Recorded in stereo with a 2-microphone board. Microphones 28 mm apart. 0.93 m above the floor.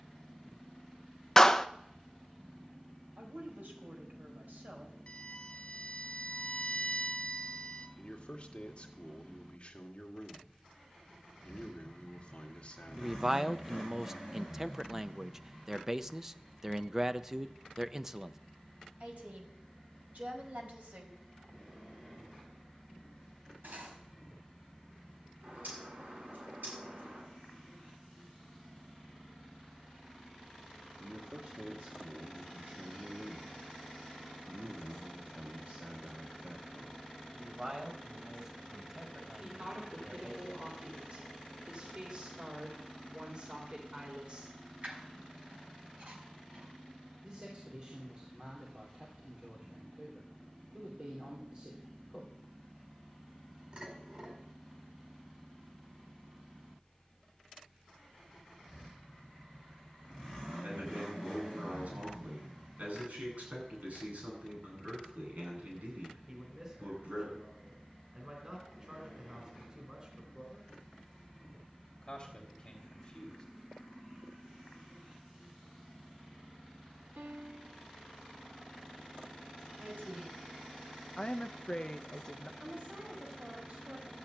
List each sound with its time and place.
1.4 s a clap: 20° left (ahead or behind), 0.6 m
3.2 s a woman speaking: 75° right (ahead or behind), 4.5 m
5.1 s a violin: 40° left (ahead or behind), 1.1 m
8.0 s a man speaking: 40° left (ahead or behind), 1.9 m
13.0 s a man speaking: 15° right (ahead or behind), 0.6 m
19.0 s a woman speaking: 65° right (ahead or behind), 4 m
23.6 s cutlery clinking: 85° right, 3.5 m
25.4 s a bird: 85° right, 8.5 m
31.0 s a man speaking: 60° right (ahead or behind), 2.0 m
37.3 s a man speaking: 30° right (ahead or behind), 3.5 m
39.4 s a woman speaking: 40° right (ahead or behind), 3.5 m
44.8 s a squeak: 60° right (ahead or behind), 5.5 m
47.2 s a man speaking: 35° right (ahead or behind), 3.5 m
53.7 s dishes clattering: 40° right (ahead or behind), 4.5 m
60.6 s a man speaking: 60° right (ahead or behind), 9.5 m
66.3 s a man speaking: 20° right (ahead or behind), 3 m
71.9 s a man speaking: 25° left (ahead or behind), 2.5 m
77.2 s a piano: 70° right (ahead or behind), 1.2 m
79.8 s a woman speaking: 85° right, 7 m
81.2 s a woman speaking: 25° left (ahead or behind), 0.5 m
82.6 s a woman speaking: 60° right (ahead or behind), 5 m